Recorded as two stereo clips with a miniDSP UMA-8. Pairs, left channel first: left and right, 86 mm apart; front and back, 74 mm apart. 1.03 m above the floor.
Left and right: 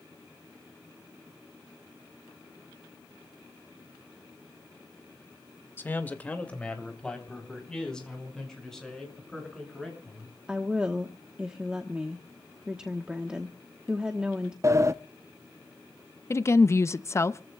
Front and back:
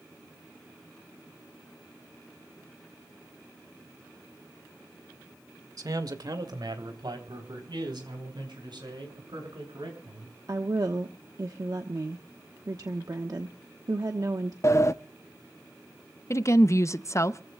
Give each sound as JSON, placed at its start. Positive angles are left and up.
{"t": 5.8, "sound": "a man speaking", "azimuth_deg": 150, "distance_m": 1.3}
{"t": 10.5, "sound": "a woman speaking", "azimuth_deg": -170, "distance_m": 0.9}
{"t": 14.6, "sound": "a sliding door", "azimuth_deg": -45, "distance_m": 0.6}
{"t": 16.3, "sound": "a woman speaking", "azimuth_deg": 40, "distance_m": 0.6}